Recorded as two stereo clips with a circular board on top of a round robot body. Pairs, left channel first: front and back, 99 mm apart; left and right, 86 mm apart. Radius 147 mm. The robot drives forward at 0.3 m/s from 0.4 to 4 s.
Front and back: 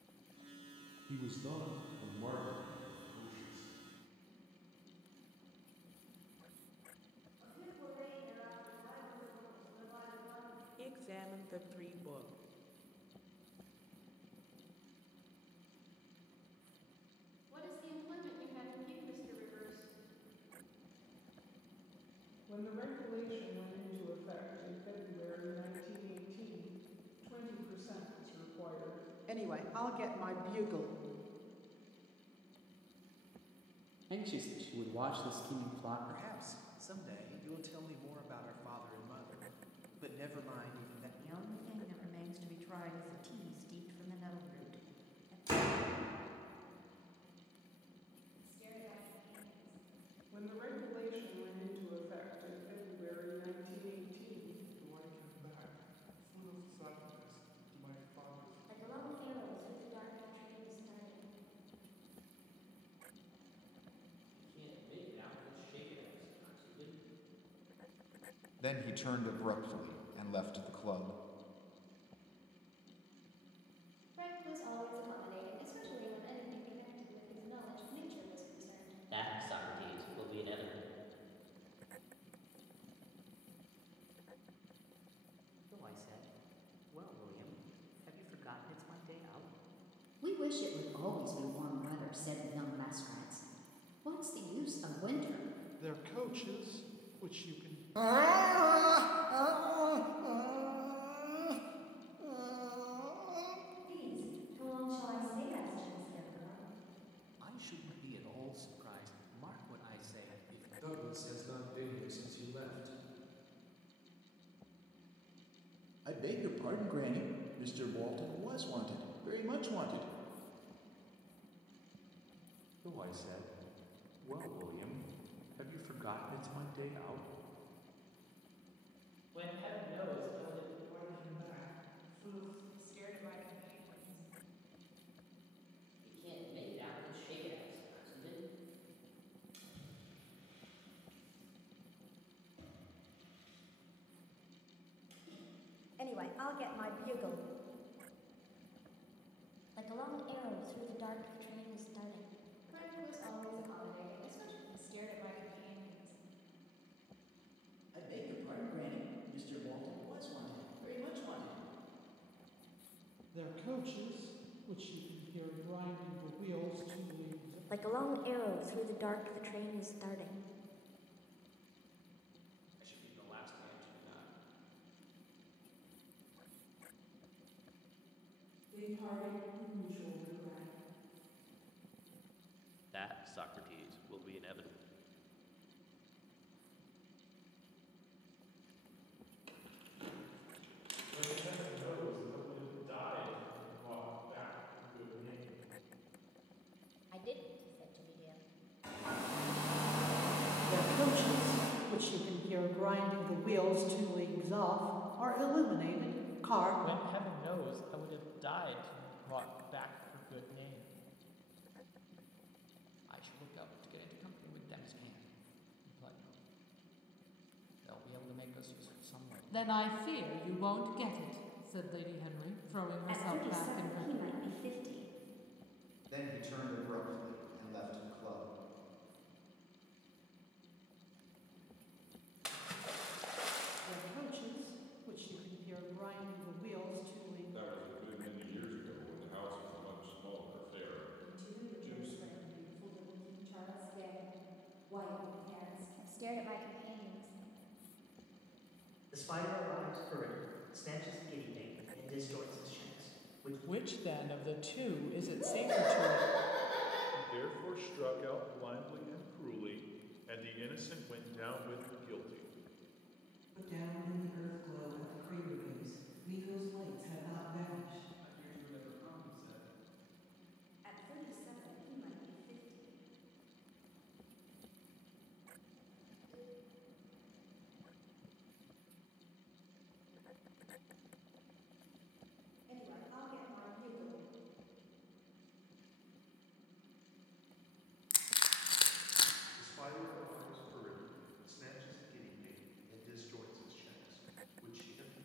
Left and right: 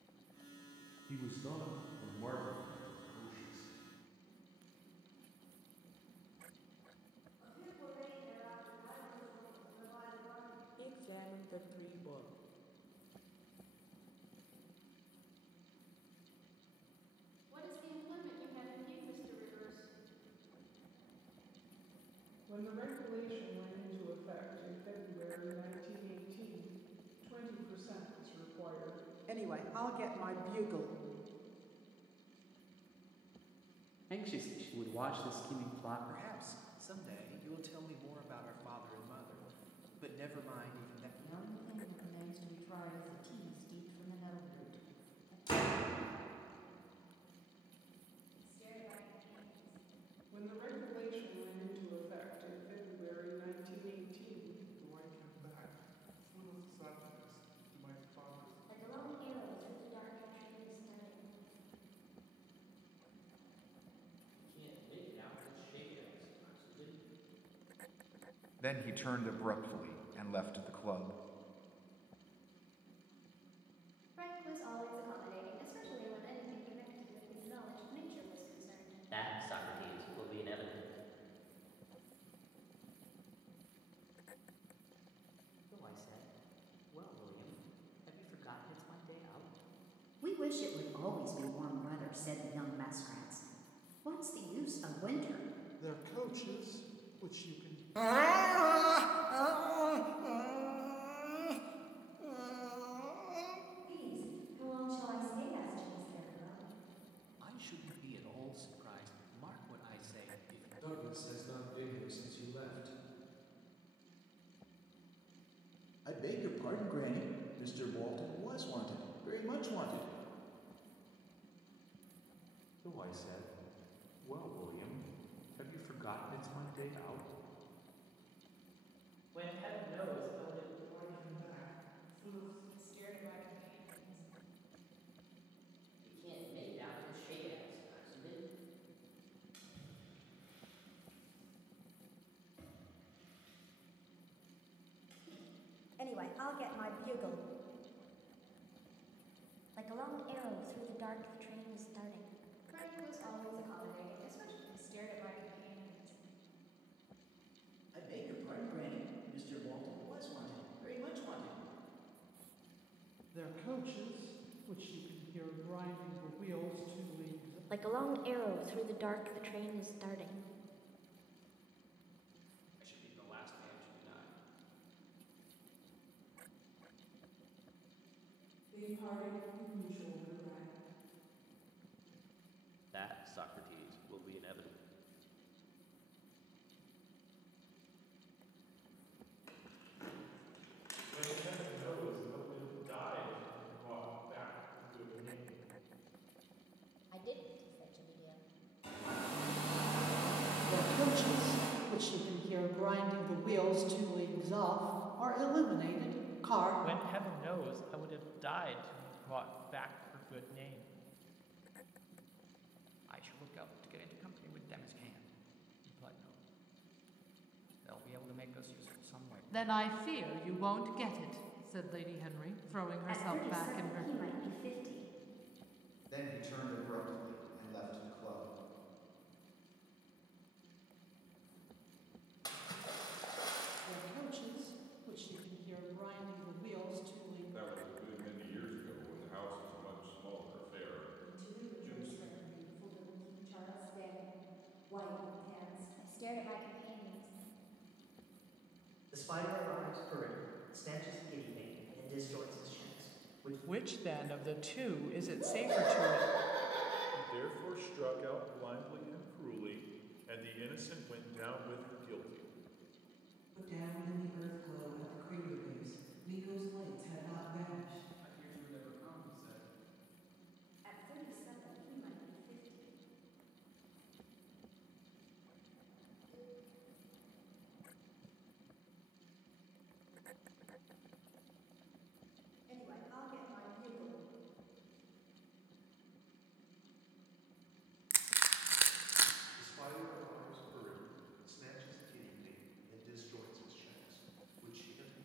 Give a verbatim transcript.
He was not a martyr of emotions. Examine the three books. What is the employment you have in view, Mister Rivers? When the regulation went into effect in February nineteen eighteen, twenty percent was required. Anyway, I'll get my bugle. Anxiously, she would watch the scheming plot. Perhaps someday you will tell me more about our father and mother. But never mind even that. The only thing that remains to be tried is a tea steeped from the nettle root. When the regulation went into effect in February nineteen eighteen, the boy came back, full of sadness, to my father. Like a lonely arrow through the dark country of started. You can't make it out, let's shake it out sometimes. Then he turned abruptly and left the club. Frank was always accommodating, especially when anything connected with his knowledge of nature was concerned. That, Socrates, will be inevitable. So I said, well, William, have you forgotten it's my day out? We wish it would always be warm weather, said the young muskrats. What's the use of winter? There are coaches, which you can... Please, how long shall I stay as to Miss Deborah? I shouldn't be at all surprised. Mark what I say. If Douglas has not been here since you left. I beg your pardon, Granny. Mister Walton was wanted. Very much wanted. So I said, well, William, have you forgotten it's my day out? When heaven knows, I would have warned him back. Oof, stared right at me. You can't make it out and shake it out sometimes, isn't it? Anyway, I'll get my bugle. Like a long arrow through the dark, the train was starting. Frank was always accommodating, especially stared at my companions. I beg your pardon, Granny. Mister Walton was wanted, very much wanted. There are coaches, which you can hear grinding the wheels to leaves. Like a long arrow through the dark, the train is starting. I should be the last man to be not. They parted with mutual regret. That, Socrates, will be inevitable. When heaven knows, nobody died and walked back to the name. I didn't, said Jimmy. Their coaches, which you can hear grinding the wheels two leagues off, are illuminated. Car. When heaven knows, I would have died and brought back her good name. I should look out to get into company with Demscan. But no. They'll be able to make us useful some way. Then I fear you won't get it, said Lady Henry, throwing herself back in her... He might be fifty. Then he turned abruptly and left the club. Their coaches, which you can hear grinding the wheels to leave... That was a good many years ago when the house was a much smaller affair. Charles stared, white with hands. I stared at my companions. The spider arrives hurriedly, snatches guinea pig, and distorts its shanks. Which, Which then of the two is it safer to... He therefore struck out blindly and cruelly, and the innocent went down with the guilty. But down in the earth glow of the crater base, Nico's lights had not vanished. I fear you never come, he said. At thirty-seven, he might be fifty. Anyway, I'll get my bugle. The spider arrives hurriedly, snatches guinea pig, and distorts its shanks, which she has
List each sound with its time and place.
1.1 s a man speaking: 155° left, 0.6 m; by 3.7 s 170° left, 1.3 m
7.4 s a woman speaking: 135° left, 2 m
10.8 s a woman speaking: 90° left, 0.7 m
17.5 s a woman speaking: 100° right, 2 m
22.5 s a woman speaking: 65° right, 1.1 m
29.3 s a woman speaking: 115° right, 0.9 m
34.1 s a man speaking: 165° left, 0.7 m
36.1 s a man speaking: 135° right, 0.9 m
41.2 s a woman speaking: 90° left, 1.3 m
45.5 s a door slam: 135° left, 2.5 m
48.4 s a woman speaking: 155° left, 3 m
50.3 s a woman speaking: 110° right, 1.5 m
54.8 s a man speaking: 140° right, 1.2 m
58.7 s a woman speaking: 125° left, 2.5 m
64.3 s a man speaking: 140° left, 2.5 m
68.6 s a man speaking: 20° left, 0.6 m
74.2 s a woman speaking: 165° right, 1.8 m
79.1 s a man speaking: 160° left, 1.4 m
85.7 s a man speaking: 125° left, 1.0 m
90.2 s a woman speaking: 150° right, 0.8 m
95.8 s a man speaking: 105° left, 0.9 m
98.0 s crying: straight behind, 0.6 m
103.8 s a woman speaking: 80° right, 2 m
107.4 s a man speaking: 130° right, 0.7 m
110.8 s a man speaking: 125° left, 1.7 m
116.0 s a man speaking: 135° left, 0.6 m
122.8 s a man speaking: 130° left, 0.9 m
129.3 s a man speaking: 155° right, 2.5 m
130.8 s a man speaking: 115° left, 2 m
132.7 s a woman speaking: 100° left, 1.8 m
136.0 s a man speaking: 150° right, 1.9 m
139.5 s a splash: 170° right, 1.8 m
146.0 s a woman speaking: 50° left, 0.9 m
149.8 s a woman speaking: 35° right, 0.9 m
152.7 s a woman speaking: 140° right, 2 m
154.7 s a woman speaking: 145° right, 1.4 m
157.9 s a man speaking: 135° right, 1.9 m
163.3 s a man speaking: 160° right, 0.6 m
167.7 s a woman speaking: 30° right, 0.7 m
172.8 s a man speaking: 130° right, 1.4 m
178.7 s a woman speaking: 135° left, 2 m
182.9 s a man speaking: 95° right, 0.6 m
189.5 s keys jangling: 150° left, 0.6 m
191.1 s a man speaking: 145° right, 3 m
197.1 s a woman speaking: 70° left, 0.7 m
198.8 s a hair dryer: 100° left, 1.4 m
200.7 s a man speaking: 115° right, 1.1 m
206.8 s a man speaking: 15° left, 0.6 m
213.1 s a man speaking: 25° right, 0.7 m
219.5 s a woman speaking: 10° left, 0.7 m
223.1 s a woman speaking: 165° left, 1.2 m
226.1 s a man speaking: 135° left, 1.9 m
232.4 s a splash: 95° left, 1.1 m
233.8 s a man speaking: 110° right, 1.1 m
237.5 s a man speaking: 155° right, 1.6 m
241.2 s a woman speaking: 150° left, 3 m
246.0 s a woman speaking: 125° left, 0.6 m
249.1 s a man speaking: 100° right, 3 m
253.7 s a woman speaking: 10° right, 0.6 m
255.2 s laughter: 95° right, 3 m
257.1 s a man speaking: 65° right, 0.9 m
263.6 s a woman speaking: 100° right, 3 m
268.2 s a man speaking: 140° right, 3 m
270.8 s a woman speaking: 95° right, 2.5 m
276.3 s a cowbell: 100° left, 2.0 m
282.7 s a woman speaking: 175° right, 2.5 m
288.1 s crushing: 25° right, 0.5 m
289.6 s a man speaking: 105° right, 1.8 m